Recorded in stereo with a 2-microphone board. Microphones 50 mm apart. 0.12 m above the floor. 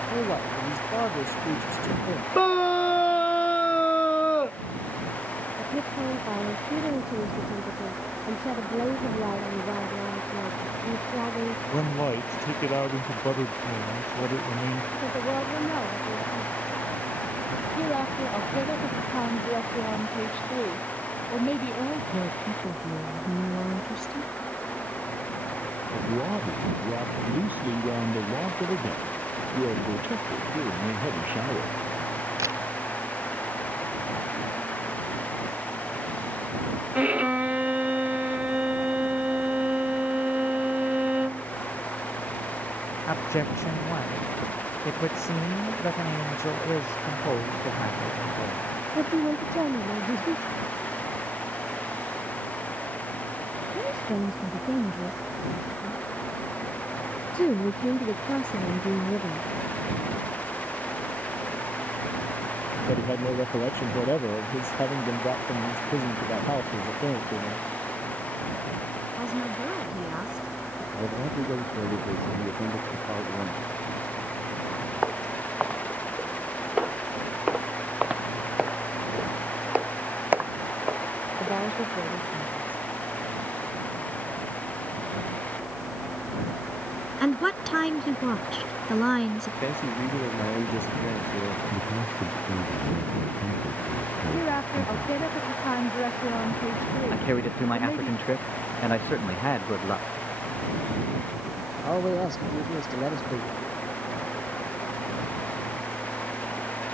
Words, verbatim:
All right, and these barbers will just jump in. A pitch-pine fire shooting changed the temperature and shed a blaze of light on the wild landscape and flagging. Run lights, take it out into buttered flames, let it remain. So the world will know that we are eating. Hereafter, I'll set up at the town's restaurant on page three. Or maybe all there are people here who are interested. A body wrapped loosely round the lock of a gun will protect it during a heavy shower. Objection one. It would seem that an angel is composed of matter and form. What do you want to tell me, Lord Regent? Many stones can be dangerous, Lord Regent. Soon we came to the castle on Green River. But he had no recollection whatever of his having been brought from his prison to that house was apparent to him. How's my girl? He asked. I have amply illustrated this in the appendix to part one. The bars were filled with water. And what time he watched, the lines. Fancy reading of my own disappearance here. You passed his clothing over a temperature scale. Hereafter, I'll set up at the Times restaurant on page three. I carried it through my African trip, and I certainly had good luck. All we ask of you is to let us be.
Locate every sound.
0.1 s a man speaking: 70° left (ahead or behind)
2.4 s a scream: 30° left (ahead or behind)
5.6 s a woman speaking: 20° right (ahead or behind)
11.7 s a man speaking: 65° left (ahead or behind)
14.9 s a woman speaking: 25° left (ahead or behind)
17.8 s a woman speaking: 30° left (ahead or behind)
22.1 s a woman speaking: 10° left (ahead or behind)
25.9 s a man speaking: 40° right (ahead or behind)
32.4 s a camera shutter: 85° right
37.0 s a violin: 30° right (ahead or behind)
43.1 s a man speaking: 65° left (ahead or behind)
49.0 s a man speaking: 65° right (ahead or behind)
53.8 s a woman speaking: centre (ahead or behind)
57.3 s a woman speaking: 25° left (ahead or behind)
62.9 s a man speaking: 50° left (ahead or behind)
69.2 s a woman speaking: 20° right (ahead or behind)
70.9 s a man speaking: 60° right (ahead or behind)
75.0 s footsteps: 10° right (ahead or behind); by 81.6 s 55° right (ahead or behind)
81.4 s a woman speaking: 35° right (ahead or behind)
87.2 s a woman speaking: 5° left (ahead or behind)
89.6 s a man speaking: 50° left (ahead or behind)
91.7 s a man speaking: 35° right (ahead or behind)
94.3 s a woman speaking: 65° left (ahead or behind)
97.1 s a man speaking: 40° left (ahead or behind)
101.8 s a man speaking: 5° left (ahead or behind)